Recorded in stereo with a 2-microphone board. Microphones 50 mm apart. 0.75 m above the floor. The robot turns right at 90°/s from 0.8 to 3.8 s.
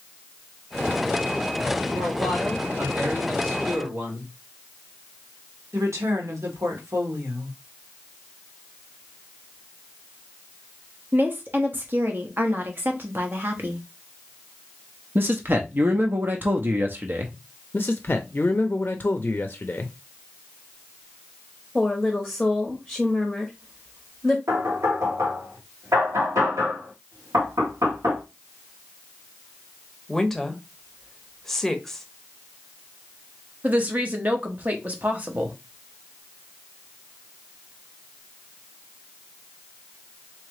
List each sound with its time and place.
1.9 s a man speaking: 130° left, 2 m; by 4.3 s 65° right, 2 m
5.7 s a woman speaking: 70° right (ahead or behind), 1.7 m
11.1 s a woman speaking: 40° right (ahead or behind), 1.2 m
15.2 s a man speaking: 40° right (ahead or behind), 0.7 m
17.7 s a man speaking: 40° left (ahead or behind), 0.5 m
21.8 s a woman speaking: centre (ahead or behind), 1.1 m
24.5 s knocking: 75° right (ahead or behind), 1.7 m
30.1 s a woman speaking: 5° left (ahead or behind), 1.0 m
33.6 s a woman speaking: 30° right (ahead or behind), 1.0 m